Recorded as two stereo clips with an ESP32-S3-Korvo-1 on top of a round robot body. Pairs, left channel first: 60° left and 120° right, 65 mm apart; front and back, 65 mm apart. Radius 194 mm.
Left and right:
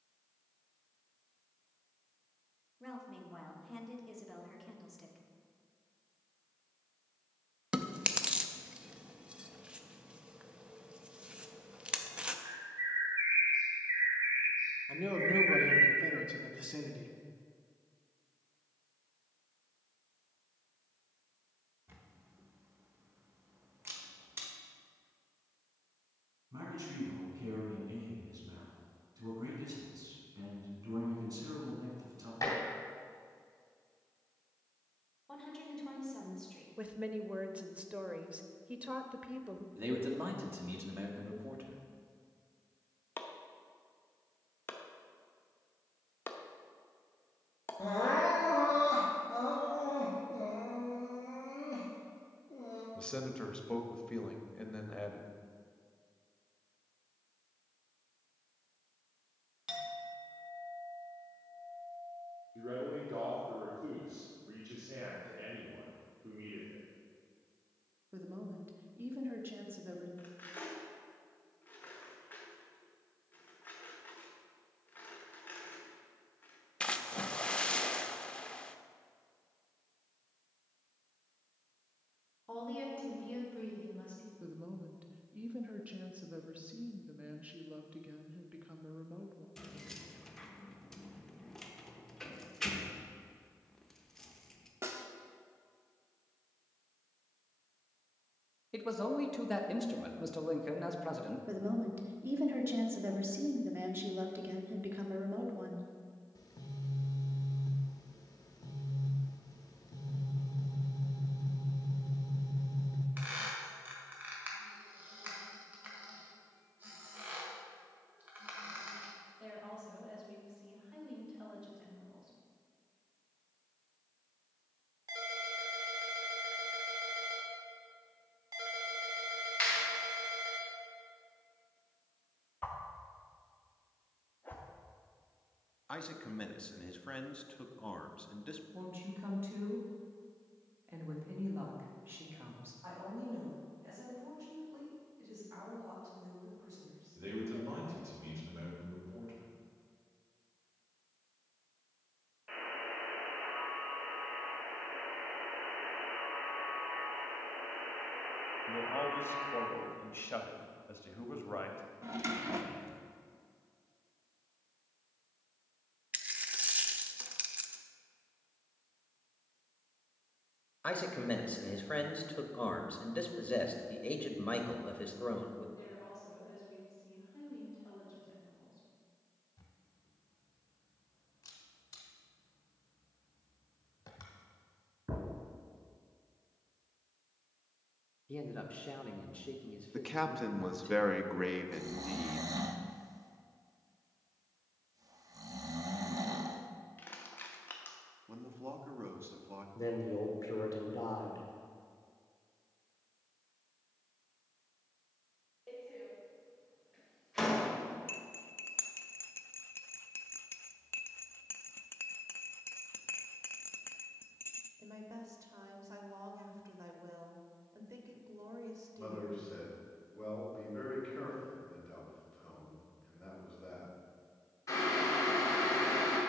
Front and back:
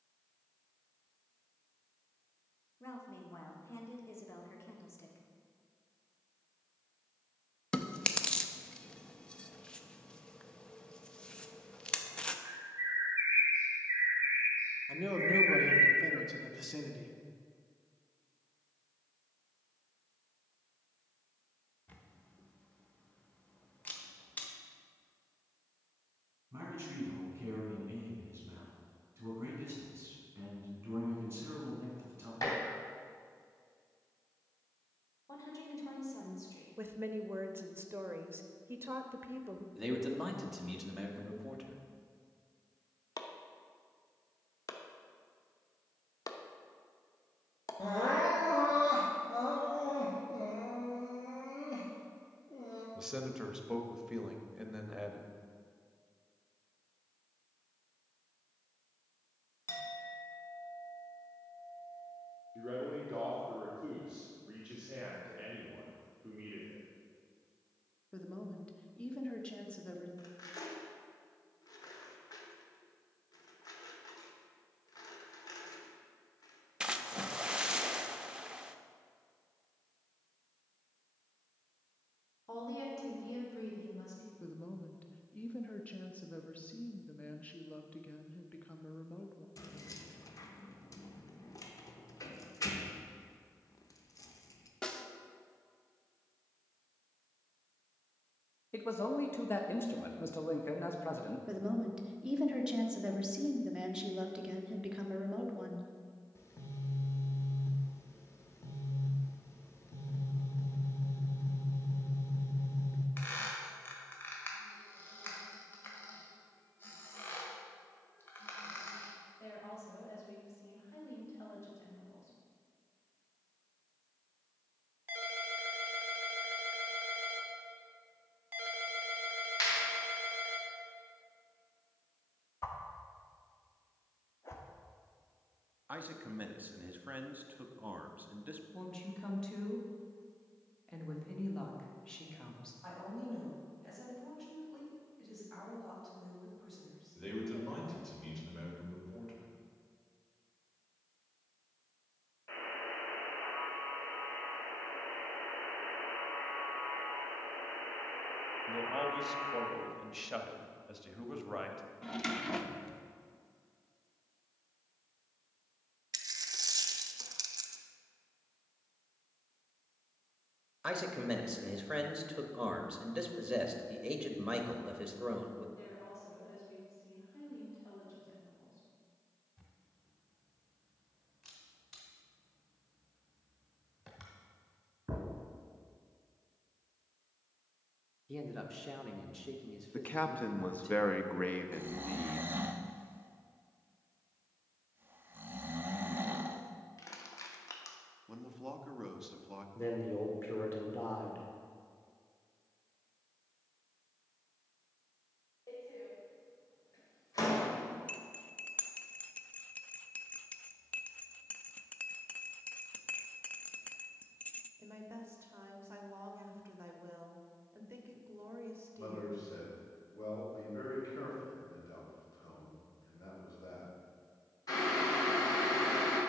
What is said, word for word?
Ralph meanwhile handed Isabel her candlestick. I know of nobody of Confederates in the vicinity. My retrieval carried an egg in his mouth to a great distance, and during a considerable length of time. one hundred twenty-seventh Street. With many words and stories, he taught the people who They were delighted to meet an American reporter. The senator spoke with feeling and then added, He readily doth the recluse reach his hand to anyone who meeteth him. For the moment, even her chance of a re- All the activity of breathing must be For the moment, even her chance of ever seeing the man she loved again had become a remote one. It was only to that instrument, Mister Lincoln, as president. For the moment, even her chance of ever seeing the man she loved again had become a remote one. They are also, as we will see, highly intelligent animals. Isaac Comenius and his friends took arms and dis- Won't you come too? And with any luck, she comes. I only know, as unfortunately it is our lot to live with prisoners. They were delighted to meet an American reporter. They always quarreled and shouted as to who was right. Isaac Comenius and his friends took arms and dispossessed the aged Michael of his throne. With They are also, as we will see, highly intelligent animals. He ended up shouting and shaking his fist. The captain was very grave indeed. When the flock arose to flock, then the old Puritan died. Take two. In my best times I long after thy will, and think it glorious deed. Mother said, well, be very careful in a doubtful tone, and that was that.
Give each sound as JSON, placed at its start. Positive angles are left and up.
{"t": 2.8, "sound": "a woman speaking", "azimuth_deg": -30, "distance_m": 1.7}
{"t": 7.7, "sound": "chewing", "azimuth_deg": -60, "distance_m": 0.9}
{"t": 12.4, "sound": "a bird", "azimuth_deg": -130, "distance_m": 1.6}
{"t": 14.9, "sound": "a man speaking", "azimuth_deg": -105, "distance_m": 1.4}
{"t": 21.9, "sound": "a camera shutter", "azimuth_deg": -65, "distance_m": 1.1}
{"t": 26.5, "sound": "a man speaking", "azimuth_deg": -130, "distance_m": 3.5}
{"t": 32.4, "sound": "dishes clattering", "azimuth_deg": 25, "distance_m": 3.0}
{"t": 35.3, "sound": "a woman speaking", "azimuth_deg": -20, "distance_m": 2.0}
{"t": 36.8, "sound": "a woman speaking", "azimuth_deg": -175, "distance_m": 1.0}
{"t": 39.8, "sound": "a man speaking", "azimuth_deg": -95, "distance_m": 1.7}
{"t": 43.2, "sound": "chopping", "azimuth_deg": 10, "distance_m": 0.9}
{"t": 47.8, "sound": "crying", "azimuth_deg": 20, "distance_m": 2.5}
{"t": 53.0, "sound": "a man speaking", "azimuth_deg": 110, "distance_m": 1.3}
{"t": 59.7, "sound": "a clink", "azimuth_deg": -45, "distance_m": 1.7}
{"t": 62.5, "sound": "a man speaking", "azimuth_deg": -110, "distance_m": 1.5}
{"t": 68.1, "sound": "a woman speaking", "azimuth_deg": -70, "distance_m": 1.3}
{"t": 70.2, "sound": "cutlery clinking", "azimuth_deg": 0, "distance_m": 1.3}
{"t": 76.8, "sound": "a splash", "azimuth_deg": 120, "distance_m": 0.8}
{"t": 82.5, "sound": "a woman speaking", "azimuth_deg": -5, "distance_m": 3.0}
{"t": 84.4, "sound": "a woman speaking", "azimuth_deg": -60, "distance_m": 0.9}
{"t": 89.6, "sound": "keys jangling", "azimuth_deg": -20, "distance_m": 1.1}
{"t": 94.8, "sound": "a snare drum", "azimuth_deg": -75, "distance_m": 0.9}
{"t": 98.7, "sound": "a man speaking", "azimuth_deg": -30, "distance_m": 1.1}
{"t": 101.5, "sound": "a woman speaking", "azimuth_deg": -110, "distance_m": 1.5}
{"t": 106.3, "sound": "a phone buzzing", "azimuth_deg": 45, "distance_m": 1.0}
{"t": 113.2, "sound": "a squeak", "azimuth_deg": -55, "distance_m": 1.6}
{"t": 119.4, "sound": "a woman speaking", "azimuth_deg": -45, "distance_m": 2.5}
{"t": 125.1, "sound": "a ringtone", "azimuth_deg": -120, "distance_m": 1.9}
{"t": 129.6, "sound": "a clap", "azimuth_deg": -10, "distance_m": 2.5}
{"t": 132.6, "sound": "a whoosh", "azimuth_deg": 10, "distance_m": 1.4}
{"t": 135.9, "sound": "a man speaking", "azimuth_deg": 130, "distance_m": 1.0}
{"t": 138.7, "sound": "a woman speaking", "azimuth_deg": -75, "distance_m": 1.8}
{"t": 142.8, "sound": "a woman speaking", "azimuth_deg": -90, "distance_m": 4.0}
{"t": 147.2, "sound": "a man speaking", "azimuth_deg": -85, "distance_m": 3.0}
{"t": 152.5, "sound": "a buzzer", "azimuth_deg": -45, "distance_m": 3.0}
{"t": 158.7, "sound": "a man speaking", "azimuth_deg": 90, "distance_m": 1.1}
{"t": 162.0, "sound": "a drawer", "azimuth_deg": -85, "distance_m": 0.9}
{"t": 166.1, "sound": "a dropped coin", "azimuth_deg": 175, "distance_m": 0.5}
{"t": 170.8, "sound": "a man speaking", "azimuth_deg": 110, "distance_m": 1.1}
{"t": 175.8, "sound": "a woman speaking", "azimuth_deg": 40, "distance_m": 2.5}
{"t": 179.6, "sound": "a camera shutter", "azimuth_deg": 85, "distance_m": 0.7}
{"t": 185.1, "sound": "a thud", "azimuth_deg": -150, "distance_m": 1.8}
{"t": 188.3, "sound": "a man speaking", "azimuth_deg": 80, "distance_m": 1.0}
{"t": 189.9, "sound": "a man speaking", "azimuth_deg": -30, "distance_m": 0.9}
{"t": 191.7, "sound": "snoring", "azimuth_deg": -125, "distance_m": 0.8}
{"t": 197.0, "sound": "crushing", "azimuth_deg": 10, "distance_m": 1.3}
{"t": 198.3, "sound": "a man speaking", "azimuth_deg": -100, "distance_m": 1.1}
{"t": 199.8, "sound": "a man speaking", "azimuth_deg": 45, "distance_m": 1.8}
{"t": 205.7, "sound": "a door slam", "azimuth_deg": -25, "distance_m": 1.6}
{"t": 208.1, "sound": "cutlery clinking", "azimuth_deg": 50, "distance_m": 0.6}
{"t": 214.8, "sound": "a woman speaking", "azimuth_deg": -135, "distance_m": 1.5}
{"t": 219.0, "sound": "a man speaking", "azimuth_deg": -20, "distance_m": 3.0}
{"t": 224.7, "sound": "boiling", "azimuth_deg": 20, "distance_m": 2.0}